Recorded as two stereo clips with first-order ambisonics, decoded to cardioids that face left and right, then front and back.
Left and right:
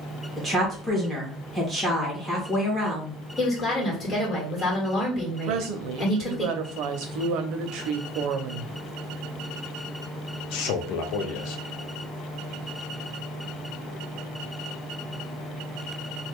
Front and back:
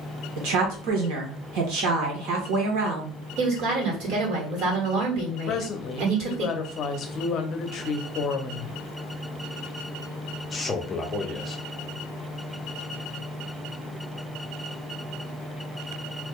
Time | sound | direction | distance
0.4 | a woman speaking | 170° right | 1.4 m
3.4 | a woman speaking | 160° left | 1.8 m
5.5 | a woman speaking | 55° right | 0.6 m
10.5 | a man speaking | 75° left | 0.6 m